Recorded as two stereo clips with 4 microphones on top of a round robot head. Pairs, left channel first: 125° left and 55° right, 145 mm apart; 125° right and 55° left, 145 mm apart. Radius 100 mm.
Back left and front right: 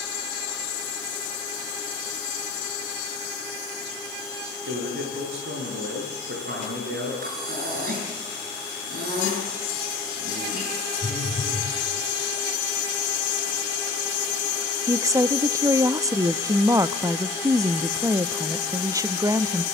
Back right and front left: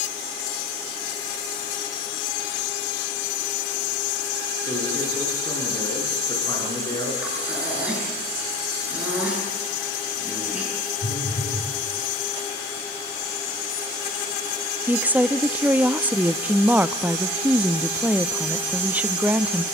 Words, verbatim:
So this is some here to find the other. He excited the curiosity of King Mark by refusing to play upon it till he should grant him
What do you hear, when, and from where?
4.7 s a man speaking: 60° right, 9.5 m
7.2 s breathing: 30° right, 6.5 m
11.0 s a phone buzzing: 135° right, 8 m
14.9 s a woman speaking: 15° right, 0.7 m